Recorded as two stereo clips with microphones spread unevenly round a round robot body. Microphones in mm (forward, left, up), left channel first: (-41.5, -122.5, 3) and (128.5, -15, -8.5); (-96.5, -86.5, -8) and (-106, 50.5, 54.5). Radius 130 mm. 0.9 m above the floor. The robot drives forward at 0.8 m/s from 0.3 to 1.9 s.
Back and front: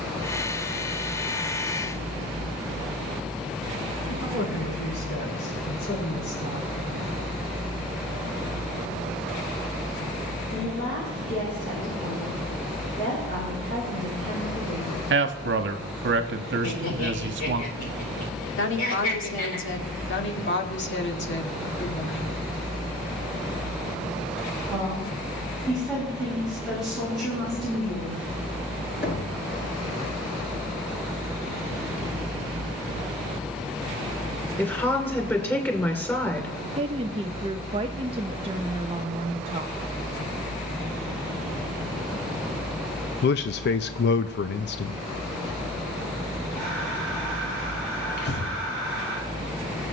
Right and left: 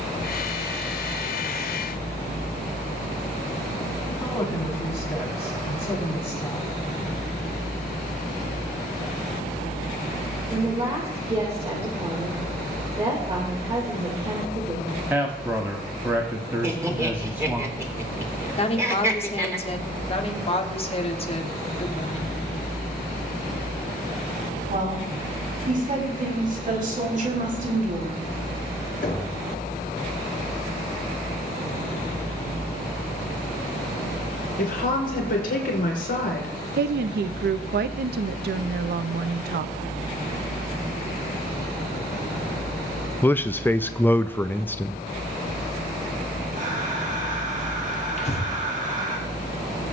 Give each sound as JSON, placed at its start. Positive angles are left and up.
{"t": 4.1, "sound": "a woman speaking", "azimuth_deg": -160, "distance_m": 6.5}
{"t": 10.5, "sound": "a woman speaking", "azimuth_deg": 145, "distance_m": 4.0}
{"t": 15.1, "sound": "a man speaking", "azimuth_deg": 5, "distance_m": 1.2}
{"t": 16.6, "sound": "laughter", "azimuth_deg": 170, "distance_m": 3.5}
{"t": 18.6, "sound": "a woman speaking", "azimuth_deg": -125, "distance_m": 2.0}
{"t": 20.1, "sound": "a woman speaking", "azimuth_deg": -120, "distance_m": 2.0}
{"t": 24.7, "sound": "a woman speaking", "azimuth_deg": 120, "distance_m": 5.5}
{"t": 29.0, "sound": "knocking", "azimuth_deg": -110, "distance_m": 5.5}
{"t": 34.6, "sound": "a woman speaking", "azimuth_deg": -65, "distance_m": 3.0}
{"t": 36.8, "sound": "a woman speaking", "azimuth_deg": 90, "distance_m": 0.6}
{"t": 43.2, "sound": "a man speaking", "azimuth_deg": -135, "distance_m": 0.5}
{"t": 46.5, "sound": "breathing", "azimuth_deg": 125, "distance_m": 4.5}
{"t": 48.2, "sound": "breathing", "azimuth_deg": -115, "distance_m": 2.0}